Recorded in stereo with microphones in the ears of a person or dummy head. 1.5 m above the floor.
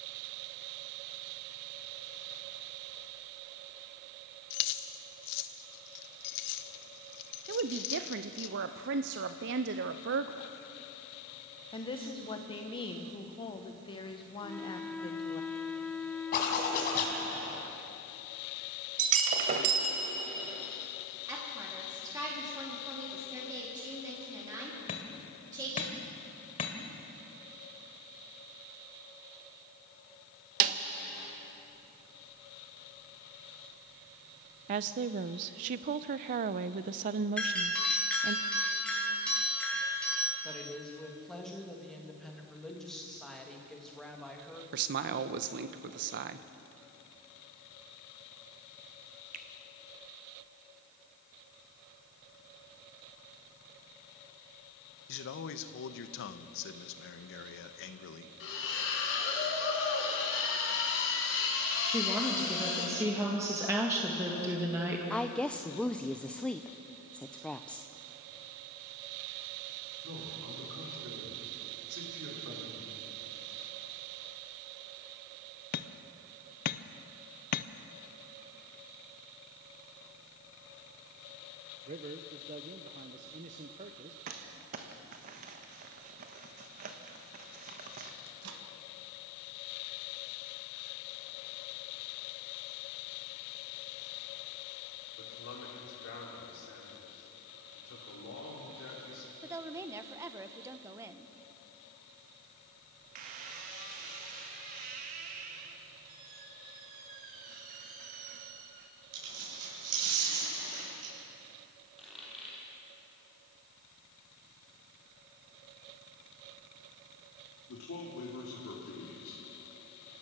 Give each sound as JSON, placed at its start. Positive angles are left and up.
{"t": 4.5, "sound": "keys jangling", "side_deg": 55, "distance_m": 0.7}
{"t": 7.5, "sound": "a woman speaking", "side_deg": -60, "distance_m": 0.6}
{"t": 11.7, "sound": "a woman speaking", "side_deg": 25, "distance_m": 1.6}
{"t": 14.4, "sound": "a flute", "side_deg": 0, "distance_m": 0.6}
{"t": 16.3, "sound": "a zipper", "side_deg": 50, "distance_m": 4.0}
{"t": 19.0, "sound": "breaking glass", "side_deg": -45, "distance_m": 1.9}
{"t": 21.3, "sound": "a woman speaking", "side_deg": -15, "distance_m": 3.5}
{"t": 24.9, "sound": "hammering", "side_deg": 35, "distance_m": 1.7}
{"t": 30.6, "sound": "a snare drum", "side_deg": -45, "distance_m": 0.8}
{"t": 34.7, "sound": "a woman speaking", "side_deg": -45, "distance_m": 0.5}
{"t": 37.4, "sound": "a doorbell", "side_deg": 10, "distance_m": 3.5}
{"t": 40.4, "sound": "a woman speaking", "side_deg": 0, "distance_m": 2.5}
{"t": 44.7, "sound": "a man speaking", "side_deg": -60, "distance_m": 0.8}
{"t": 49.3, "sound": "a finger snap", "side_deg": -50, "distance_m": 0.9}
{"t": 55.1, "sound": "a man speaking", "side_deg": 65, "distance_m": 1.0}
{"t": 58.4, "sound": "a splash", "side_deg": 75, "distance_m": 4.5}
{"t": 61.9, "sound": "a woman speaking", "side_deg": -15, "distance_m": 1.7}
{"t": 65.1, "sound": "a woman speaking", "side_deg": 0, "distance_m": 0.6}
{"t": 70.0, "sound": "a man speaking", "side_deg": -85, "distance_m": 5.0}
{"t": 75.7, "sound": "hammering", "side_deg": 55, "distance_m": 0.6}
{"t": 81.9, "sound": "a man speaking", "side_deg": -40, "distance_m": 0.8}
{"t": 84.3, "sound": "crumpling", "side_deg": -50, "distance_m": 1.4}
{"t": 88.3, "sound": "a microwave", "side_deg": -80, "distance_m": 1.7}
{"t": 95.2, "sound": "a man speaking", "side_deg": 85, "distance_m": 5.5}
{"t": 99.4, "sound": "a woman speaking", "side_deg": -15, "distance_m": 0.9}
{"t": 103.2, "sound": "a squeak", "side_deg": -55, "distance_m": 1.4}
{"t": 109.1, "sound": "tearing paper", "side_deg": -70, "distance_m": 8.0}
{"t": 112.0, "sound": "a dropped coin", "side_deg": -5, "distance_m": 6.0}
{"t": 117.7, "sound": "a man speaking", "side_deg": 85, "distance_m": 3.0}